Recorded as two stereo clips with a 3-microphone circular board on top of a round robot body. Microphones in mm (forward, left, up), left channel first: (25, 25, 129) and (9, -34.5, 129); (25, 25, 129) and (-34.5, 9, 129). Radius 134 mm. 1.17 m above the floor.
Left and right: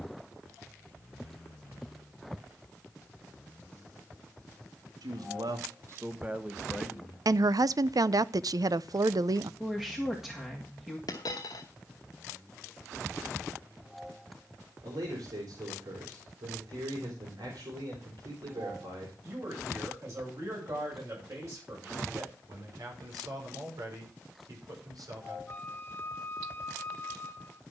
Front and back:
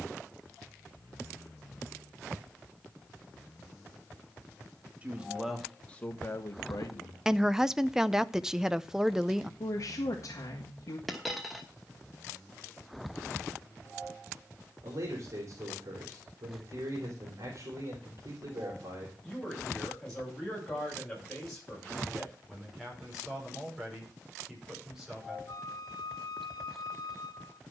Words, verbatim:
She was left so badly frightened. And her husband found out that she had a fleur-de-lis. For a short time, he... A later stage still occurs, when the theory has been actually and completely verified. You were here as a rear guard and a base for Piquet. When the captain saw them already, he put himself out.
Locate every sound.
5.0 s a man speaking: 95° right, 1.7 m; by 7.2 s 10° right, 2 m
7.2 s a woman speaking: 85° right, 0.5 m
9.6 s a woman speaking: 20° right, 1.8 m
11.1 s a dropped coin: 105° left, 0.9 m
14.8 s a man speaking: 125° right, 4 m
19.2 s a man speaking: 70° right, 7.5 m
22.5 s a man speaking: 80° right, 5 m
25.5 s a flute: 10° left, 1.2 m